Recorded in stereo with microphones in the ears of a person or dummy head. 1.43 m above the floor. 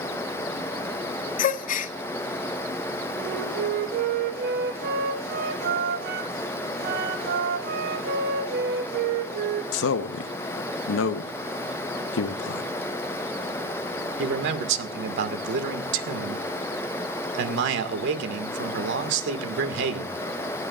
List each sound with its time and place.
1.4 s a gasp: 45° left (ahead or behind), 0.5 m
3.2 s a flute: 55° right (ahead or behind), 1.3 m
9.7 s a man speaking: 70° left (ahead or behind), 0.8 m
14.2 s a man speaking: 65° right (ahead or behind), 1.9 m